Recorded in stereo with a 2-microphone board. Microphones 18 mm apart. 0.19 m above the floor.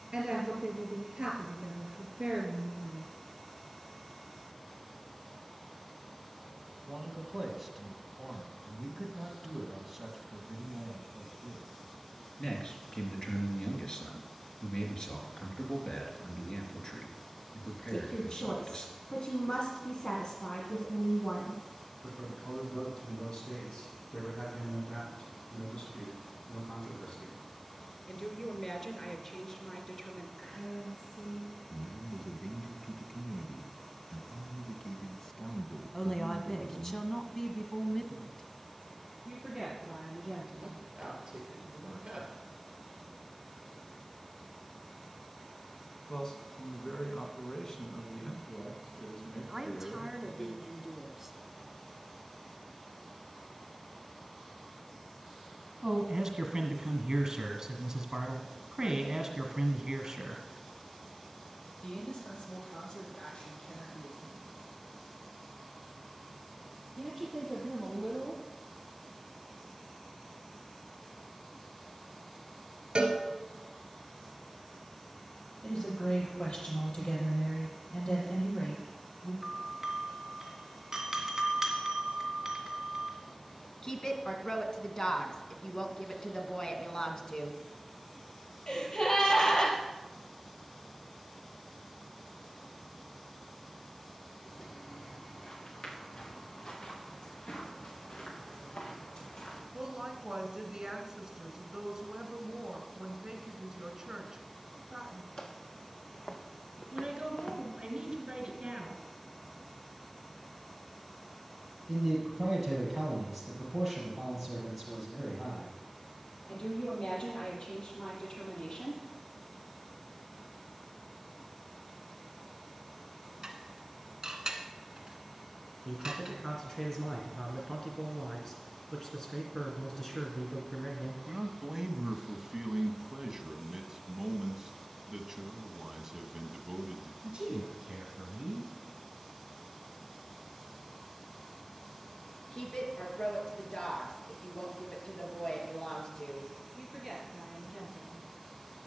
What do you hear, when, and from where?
0.1 s a woman speaking: 55° right (ahead or behind), 3.5 m
6.9 s a man speaking: 5° left (ahead or behind), 1.7 m
12.4 s a man speaking: 50° left (ahead or behind), 3 m
17.9 s a woman speaking: 45° left (ahead or behind), 1.7 m
22.0 s a man speaking: 75° left (ahead or behind), 7.5 m
28.1 s a woman speaking: 25° left (ahead or behind), 2.5 m
30.4 s a woman speaking: 45° left (ahead or behind), 2.5 m
31.7 s a man speaking: 30° left (ahead or behind), 1.4 m
35.9 s a woman speaking: 30° left (ahead or behind), 1.5 m
39.2 s a woman speaking: centre (ahead or behind), 3.5 m
40.6 s a man speaking: 40° right (ahead or behind), 3 m
46.1 s a man speaking: 40° left (ahead or behind), 2 m
49.5 s a woman speaking: 15° right (ahead or behind), 1.1 m
55.8 s a man speaking: 35° right (ahead or behind), 1.7 m
61.8 s a man speaking: 60° left (ahead or behind), 6.5 m
67.0 s a woman speaking: 10° left (ahead or behind), 4.5 m
73.0 s a cowbell: 70° right (ahead or behind), 1.6 m
75.6 s a woman speaking: 75° left (ahead or behind), 6.5 m
79.4 s a doorbell: 25° right (ahead or behind), 2.5 m
83.8 s a woman speaking: 40° left (ahead or behind), 1.9 m
88.7 s a gasp: 45° left (ahead or behind), 2.5 m
94.5 s footsteps: 50° left (ahead or behind), 6.5 m; by 99.6 s 80° left, 6 m
99.7 s a woman speaking: 30° right (ahead or behind), 1.4 m
105.4 s footsteps: 45° left (ahead or behind), 2 m; by 107.6 s 85° left, 1.7 m
106.9 s a woman speaking: 45° right (ahead or behind), 3 m
111.9 s a man speaking: centre (ahead or behind), 6 m
116.5 s a woman speaking: 65° left (ahead or behind), 7 m
123.4 s dishes clattering: 30° right (ahead or behind), 1.2 m
125.8 s a man speaking: 25° left (ahead or behind), 2.5 m
131.3 s a man speaking: 20° right (ahead or behind), 1.0 m
137.2 s a man speaking: 50° right (ahead or behind), 3 m
142.5 s a woman speaking: 60° left (ahead or behind), 4 m
146.8 s a woman speaking: 15° left (ahead or behind), 4 m